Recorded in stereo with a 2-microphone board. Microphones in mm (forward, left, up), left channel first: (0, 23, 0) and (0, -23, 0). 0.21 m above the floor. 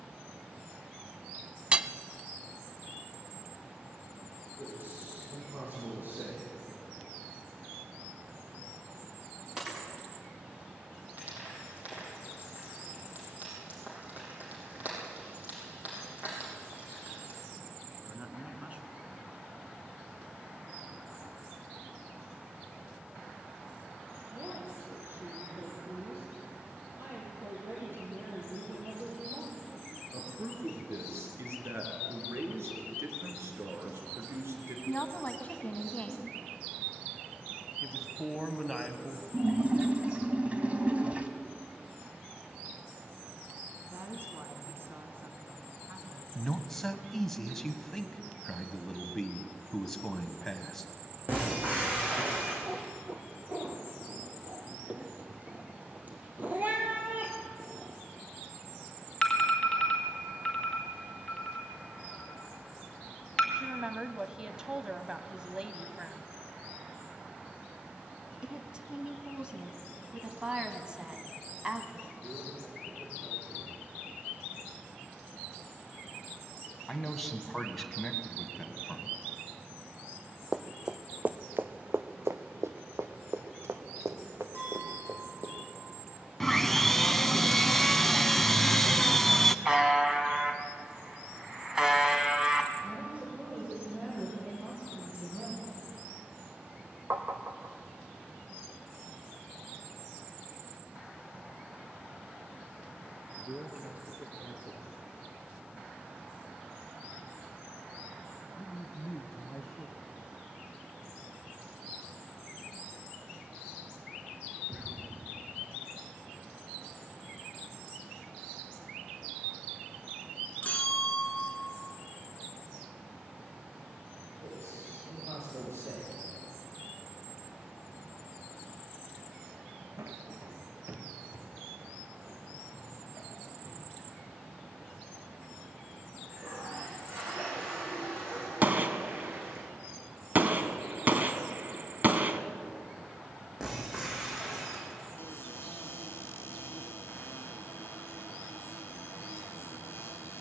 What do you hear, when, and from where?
1.7 s hammering: 25° right (ahead or behind), 0.6 m
4.6 s a man speaking: 45° right (ahead or behind), 8 m
9.6 s breaking glass: 10° right (ahead or behind), 8 m
11.2 s frying: 45° right (ahead or behind), 7 m
18.0 s a man speaking: 30° right (ahead or behind), 2.5 m
24.3 s a woman speaking: 55° right (ahead or behind), 6.5 m
30.1 s a man speaking: 65° right (ahead or behind), 3.5 m
34.9 s a woman speaking: 30° left (ahead or behind), 1.5 m
37.8 s a man speaking: 5° right (ahead or behind), 1.5 m
39.3 s a splash: 30° right (ahead or behind), 1.3 m
43.9 s a woman speaking: 55° right (ahead or behind), 2.5 m
46.4 s a man speaking: 10° left (ahead or behind), 1.2 m
51.3 s breaking glass: 45° right (ahead or behind), 9 m
52.6 s a cat meowing: 40° right (ahead or behind), 2 m
59.2 s an alarm: 15° left (ahead or behind), 2 m
63.5 s a woman speaking: 20° right (ahead or behind), 1.0 m
68.4 s a woman speaking: 20° right (ahead or behind), 1.4 m
72.1 s a man speaking: 20° right (ahead or behind), 8.5 m
76.9 s a man speaking: 5° left (ahead or behind), 1.7 m
80.5 s running footsteps: 5° right (ahead or behind), 0.9 m; by 85.5 s 70° right (ahead or behind), 2.5 m
84.5 s a clink: 55° right (ahead or behind), 9.5 m
86.4 s sawing: 10° left (ahead or behind), 0.7 m
89.7 s a buzzer: 15° right (ahead or behind), 2.0 m
92.8 s a woman speaking: 25° right (ahead or behind), 8.5 m
97.1 s tapping: 60° right (ahead or behind), 1.5 m
103.4 s a man speaking: 35° right (ahead or behind), 4 m
108.5 s a man speaking: 15° left (ahead or behind), 1.0 m
114.7 s an explosion: 15° right (ahead or behind), 0.7 m
120.6 s a bell: 35° left (ahead or behind), 1.1 m
124.4 s a man speaking: 70° right (ahead or behind), 8 m
130.0 s footsteps: 80° right, 1.1 m; by 137.1 s 40° right (ahead or behind), 10.5 m
136.3 s a toilet flushing: 55° right (ahead or behind), 6.5 m
138.6 s a gunshot: 40° right (ahead or behind), 1.1 m
143.6 s breaking glass: 15° right (ahead or behind), 6.5 m
145.2 s a cupboard door: 55° left (ahead or behind), 1.4 m